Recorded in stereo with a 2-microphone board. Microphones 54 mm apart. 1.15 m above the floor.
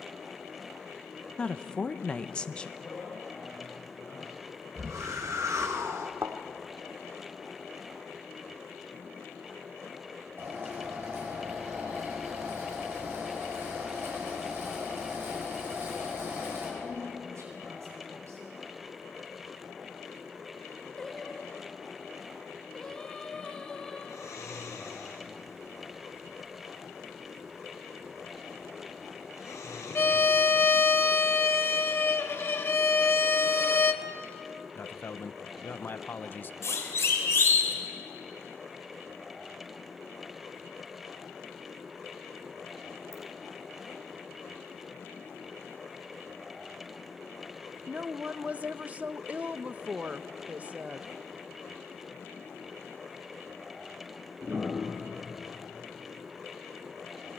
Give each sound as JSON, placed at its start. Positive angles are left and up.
{"t": 1.4, "sound": "a woman speaking", "side_deg": 20, "distance_m": 0.9}
{"t": 2.8, "sound": "a man speaking", "side_deg": 30, "distance_m": 6.5}
{"t": 4.8, "sound": "a whoosh", "side_deg": -70, "distance_m": 1.7}
{"t": 6.2, "sound": "a thud", "side_deg": -60, "distance_m": 1.2}
{"t": 10.4, "sound": "a drill", "side_deg": -45, "distance_m": 9.0}
{"t": 16.8, "sound": "a woman speaking", "side_deg": -70, "distance_m": 3.5}
{"t": 21.0, "sound": "singing", "side_deg": 10, "distance_m": 1.2}
{"t": 24.1, "sound": "snoring", "side_deg": 80, "distance_m": 4.0}
{"t": 29.9, "sound": "a violin", "side_deg": 45, "distance_m": 1.1}
{"t": 34.8, "sound": "a man speaking", "side_deg": 40, "distance_m": 0.6}
{"t": 36.6, "sound": "a siren", "side_deg": 60, "distance_m": 4.5}
{"t": 43.1, "sound": "a ringtone", "side_deg": -90, "distance_m": 3.0}
{"t": 47.9, "sound": "a woman speaking", "side_deg": -30, "distance_m": 0.7}
{"t": 54.4, "sound": "a piano", "side_deg": -25, "distance_m": 9.0}